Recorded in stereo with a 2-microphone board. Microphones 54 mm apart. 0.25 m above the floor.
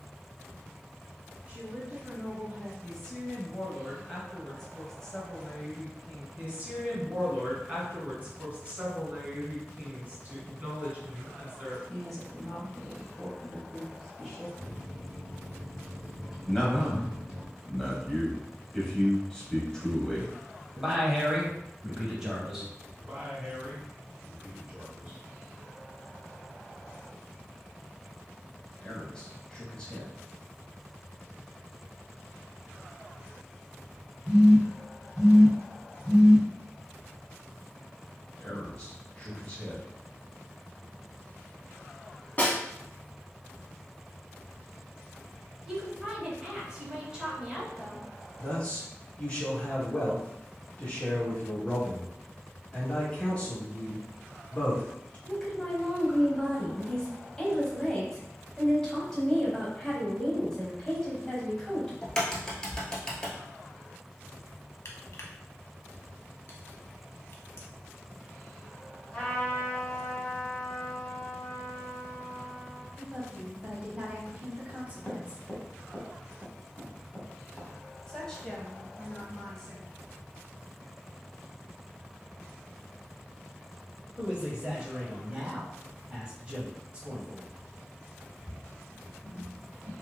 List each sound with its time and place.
1.5 s a woman speaking: 30° right (ahead or behind), 1.3 m
2.8 s a woman speaking: 10° left (ahead or behind), 1.1 m
6.4 s a woman speaking: 30° right (ahead or behind), 1.9 m
11.9 s a woman speaking: centre (ahead or behind), 1.7 m
14.6 s a microwave: 10° right (ahead or behind), 1.4 m
16.5 s a man speaking: 10° left (ahead or behind), 1.1 m
20.8 s a man speaking: 10° right (ahead or behind), 1.0 m
23.0 s a man speaking: 25° right (ahead or behind), 1.2 m
28.8 s a man speaking: 15° left (ahead or behind), 1.0 m
34.2 s a phone buzzing: 10° right (ahead or behind), 1.3 m
38.4 s a man speaking: 25° left (ahead or behind), 1.1 m
42.4 s a snare drum: 35° left (ahead or behind), 1.0 m
45.7 s a woman speaking: 15° right (ahead or behind), 1.1 m
48.4 s a man speaking: 25° left (ahead or behind), 1.2 m
55.3 s a woman speaking: 10° left (ahead or behind), 1.3 m
62.0 s a crack: 15° left (ahead or behind), 0.9 m
64.8 s crushing: 55° left (ahead or behind), 0.6 m
69.1 s a trumpet: 20° left (ahead or behind), 1.9 m
73.0 s a woman speaking: 30° right (ahead or behind), 1.0 m
74.7 s knocking: 20° left (ahead or behind), 1.3 m
78.1 s a woman speaking: 15° left (ahead or behind), 1.0 m
84.2 s a man speaking: 20° right (ahead or behind), 1.1 m
88.5 s footsteps: 30° left (ahead or behind), 1.2 m; by 89.9 s 55° right (ahead or behind), 1.1 m